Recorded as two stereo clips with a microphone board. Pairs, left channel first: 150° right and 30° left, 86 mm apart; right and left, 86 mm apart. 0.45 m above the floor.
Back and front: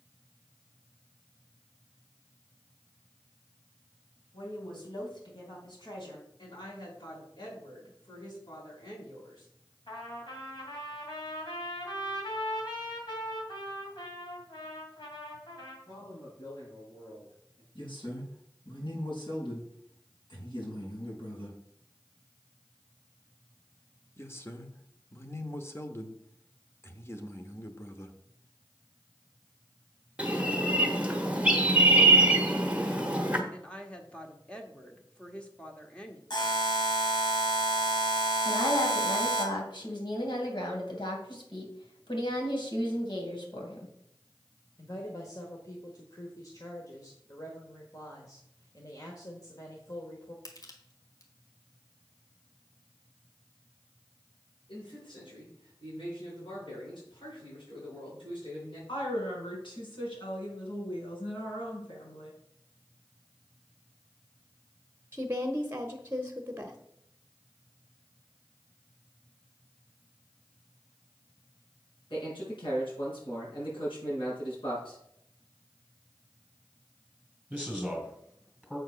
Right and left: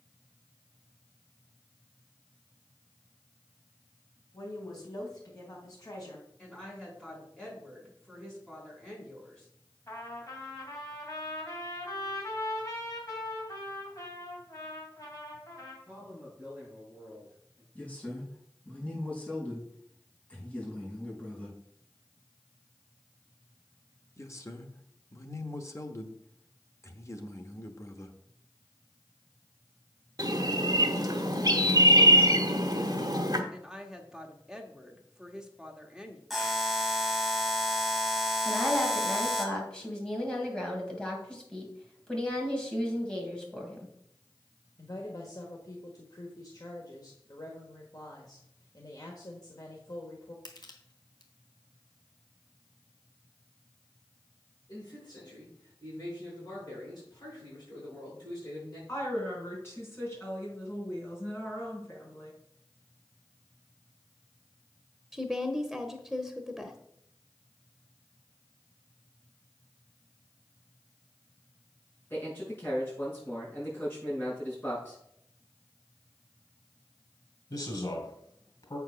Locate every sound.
4.3 s a woman speaking: 135° right, 3 m
6.4 s a woman speaking: 170° right, 4.5 m
9.9 s a trumpet: 135° right, 3 m
15.9 s a man speaking: 165° right, 5 m
17.8 s a man speaking: 165° right, 4 m
24.2 s a man speaking: 115° right, 1.0 m
30.2 s a bird: 100° left, 1.2 m
33.5 s a woman speaking: 160° left, 1.2 m
36.3 s a buzzer: straight behind, 1.7 m
38.5 s a woman speaking: 170° right, 2.5 m
44.8 s a woman speaking: 120° right, 1.4 m
50.5 s crushing: 115° right, 1.4 m
54.7 s a man speaking: 140° right, 5 m
58.9 s a woman speaking: 150° right, 4.5 m
65.1 s a woman speaking: 5° left, 0.9 m
72.1 s a man speaking: 155° right, 6 m
77.5 s a man speaking: 65° right, 2.0 m